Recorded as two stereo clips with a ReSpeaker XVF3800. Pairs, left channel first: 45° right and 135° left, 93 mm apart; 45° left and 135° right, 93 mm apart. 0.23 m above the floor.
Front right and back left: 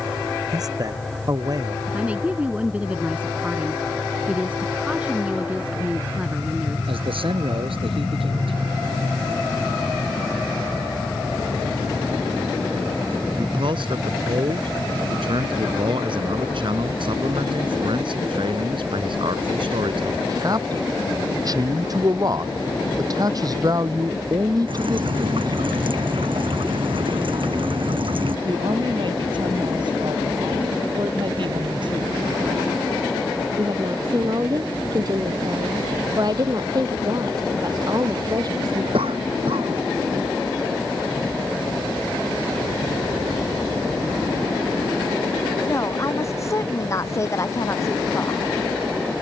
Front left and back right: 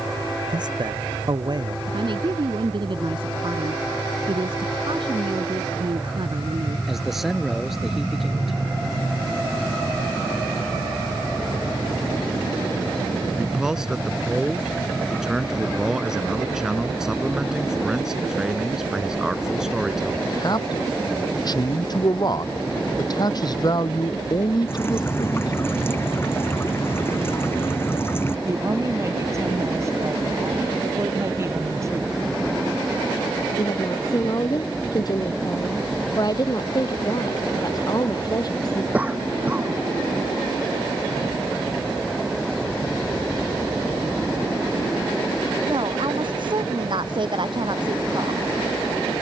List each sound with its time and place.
0.5 s a man speaking: 175° right
1.9 s a woman speaking: 150° right
6.9 s a man speaking: 135° left
13.4 s a man speaking: 140° left
20.3 s a man speaking: 90° left
24.7 s dripping: 110° left
28.5 s a woman speaking: 165° left
33.6 s a woman speaking: 90° left
38.9 s a cough: 150° left
45.7 s a woman speaking: 105° right